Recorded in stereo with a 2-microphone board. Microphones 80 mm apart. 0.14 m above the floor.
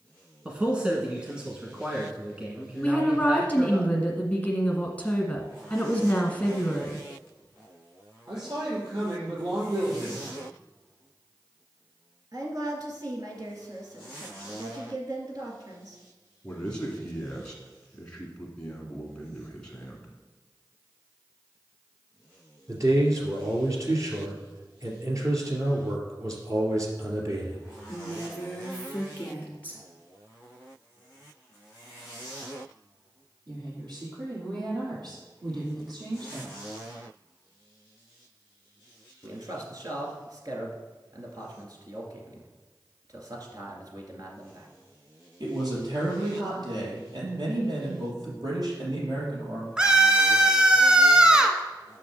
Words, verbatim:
A full set of the utensils required for the game can We had arrived in England at the beginning of October, and it was now February. I saw you coming with Long Wilson. I am glad to see my dear citizens. I can give them the doctrines. What is it, he asked, as she put the envelope into his hand. The days were always too short, and interest in our work was always unabated. Never forget. You had your secret and we had ours. We didn't exchange them. We entrust the shard, the scarab, and the parchments to your keeping, till such time as we demand them back. It was a terribly hot day, and many men in both the British and the American army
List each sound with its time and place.
0.5 s a man speaking: 15° right (ahead or behind), 1.5 m
2.8 s a woman speaking: 15° left (ahead or behind), 1.5 m
8.3 s a man speaking: 50° right (ahead or behind), 4.5 m
12.3 s a woman speaking: 50° right (ahead or behind), 2 m
16.4 s a man speaking: 10° left (ahead or behind), 1.8 m
22.7 s a man speaking: 40° right (ahead or behind), 2 m
27.9 s a woman speaking: 15° left (ahead or behind), 2.5 m
33.5 s a woman speaking: 60° right (ahead or behind), 4.5 m
39.2 s a man speaking: 50° right (ahead or behind), 2 m
45.4 s a woman speaking: 55° right (ahead or behind), 3.5 m
49.8 s a scream: 10° right (ahead or behind), 1.1 m